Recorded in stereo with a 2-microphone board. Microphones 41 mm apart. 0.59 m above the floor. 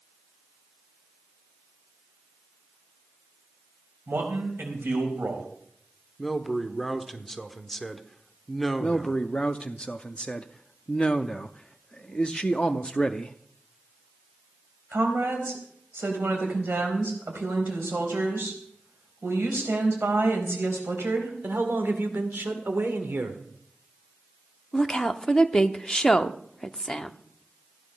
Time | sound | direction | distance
4.1 | a man speaking | 70° right (ahead or behind) | 3.5 m
6.2 | a man speaking | 5° left (ahead or behind) | 1.1 m
8.8 | a man speaking | 25° left (ahead or behind) | 0.6 m
14.9 | a woman speaking | 75° right (ahead or behind) | 4 m
21.4 | a man speaking | 60° right (ahead or behind) | 1.9 m
24.7 | a woman speaking | 20° left (ahead or behind) | 0.9 m